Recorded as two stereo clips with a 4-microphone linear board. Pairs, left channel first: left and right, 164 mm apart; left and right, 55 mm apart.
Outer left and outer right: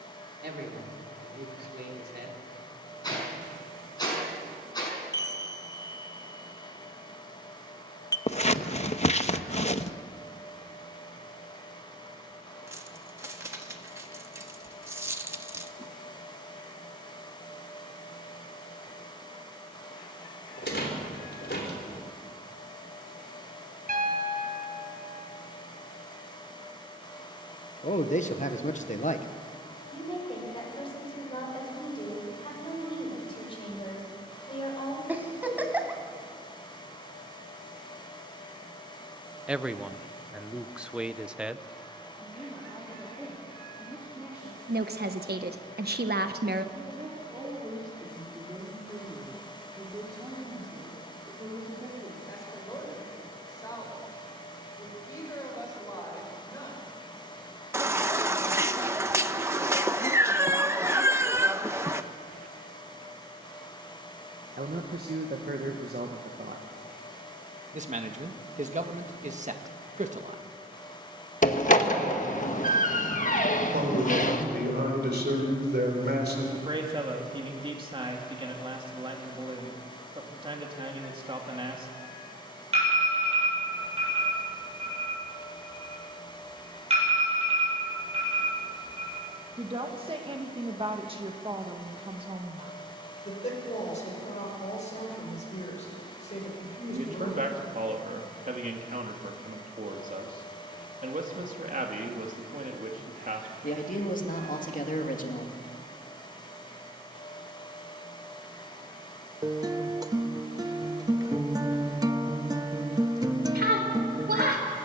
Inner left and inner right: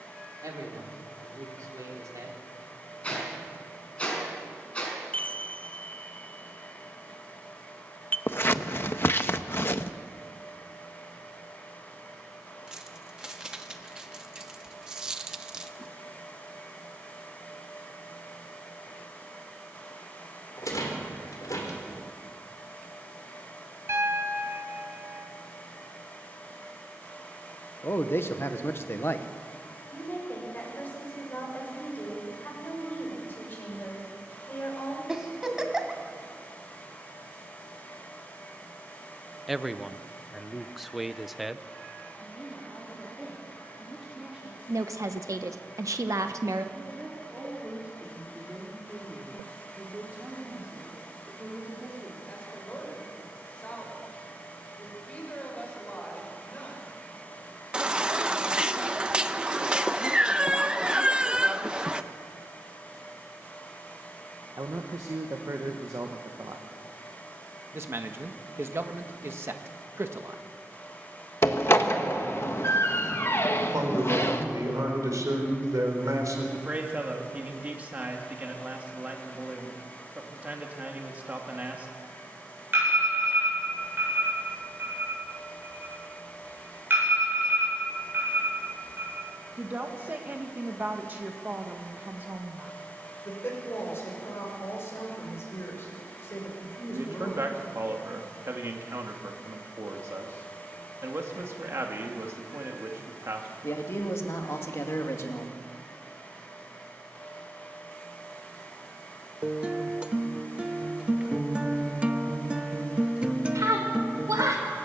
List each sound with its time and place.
0.4 s a man speaking: 85° right, 4.5 m
3.0 s a whoosh: 25° left (ahead or behind), 5.5 m
5.1 s a chime: 20° left (ahead or behind), 0.5 m
8.3 s scissors: 40° left (ahead or behind), 0.7 m
12.7 s keys jangling: 15° right (ahead or behind), 1.5 m
14.9 s a dropped coin: 15° right (ahead or behind), 0.9 m
20.6 s a rattle: 90° left, 4 m
23.9 s a piano: 55° right (ahead or behind), 3 m
27.8 s a man speaking: 45° left (ahead or behind), 1.2 m
29.9 s a woman speaking: 30° left (ahead or behind), 6 m
35.1 s a giggle: 10° right (ahead or behind), 1.9 m
39.5 s a man speaking: 5° right (ahead or behind), 0.8 m
42.2 s a woman speaking: 10° right (ahead or behind), 3.5 m
44.7 s a woman speaking: 75° right (ahead or behind), 1.1 m
46.8 s a woman speaking: 25° right (ahead or behind), 3 m
52.3 s a woman speaking: 20° left (ahead or behind), 6 m
57.7 s a baby crying: 15° right (ahead or behind), 0.6 m
64.6 s a man speaking: 75° right (ahead or behind), 1.4 m
67.7 s a man speaking: 45° right (ahead or behind), 1.4 m
71.4 s a door slam: 50° left (ahead or behind), 1.4 m
73.7 s a man speaking: 85° right, 4 m
76.5 s a man speaking: 30° right (ahead or behind), 2.5 m
82.7 s an alarm: 40° right (ahead or behind), 8.5 m
89.6 s a woman speaking: 30° right (ahead or behind), 1.7 m
93.2 s a woman speaking: 45° left (ahead or behind), 6 m
96.9 s a man speaking: 50° right (ahead or behind), 2.5 m
103.6 s a man speaking: 50° left (ahead or behind), 2.5 m
109.4 s a guitar: 20° right (ahead or behind), 0.7 m
113.5 s a scream: 70° right (ahead or behind), 4 m